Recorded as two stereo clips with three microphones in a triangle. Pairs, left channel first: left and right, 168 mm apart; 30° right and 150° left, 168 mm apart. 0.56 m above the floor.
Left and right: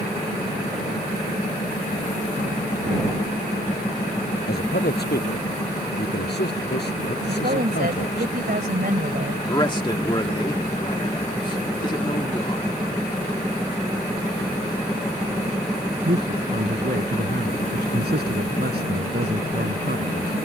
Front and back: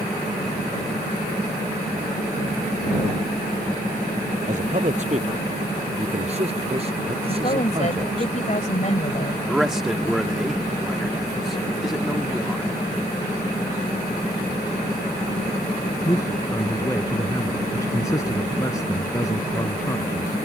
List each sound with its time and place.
4.5 s a man speaking: 105° left; by 8.3 s 90° left
7.3 s a woman speaking: 75° right
9.5 s a man speaking: 65° left
16.1 s a man speaking: 100° right